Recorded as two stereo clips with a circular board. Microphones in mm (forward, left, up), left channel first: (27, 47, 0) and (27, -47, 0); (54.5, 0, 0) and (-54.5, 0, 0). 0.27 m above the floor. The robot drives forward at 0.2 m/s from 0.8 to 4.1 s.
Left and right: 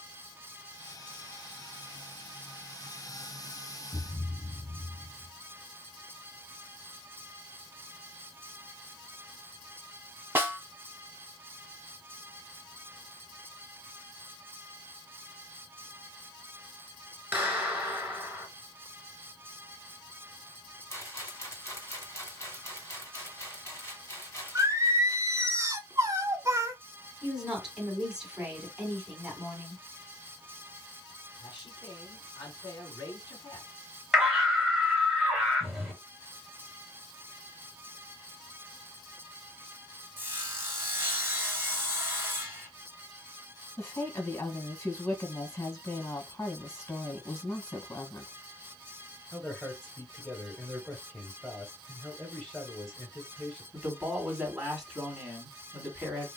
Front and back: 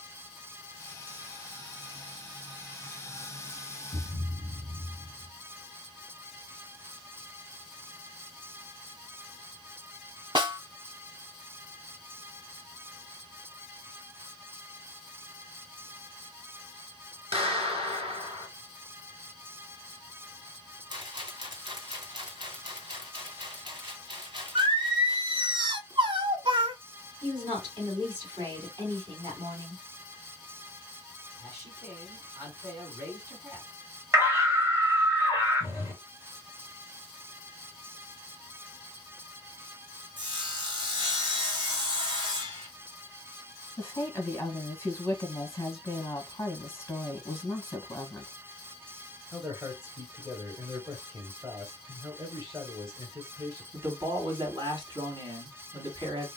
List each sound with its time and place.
3.9 s a thud: 145° left, 0.7 m
10.3 s a snare drum: 150° right, 0.9 m
17.3 s a clap: 160° right, 2.5 m
20.9 s a rattle: 145° left, 1.9 m
24.6 s singing: 145° right, 0.6 m
27.2 s a woman speaking: 170° right, 2.5 m
31.4 s a man speaking: 95° left, 2 m
34.1 s a scream: 175° right, 1.4 m
40.2 s sawing: 150° right, 1.1 m
43.8 s a woman speaking: 55° left, 1.3 m
49.3 s a man speaking: 170° left, 1.3 m
53.7 s a man speaking: 170° right, 1.9 m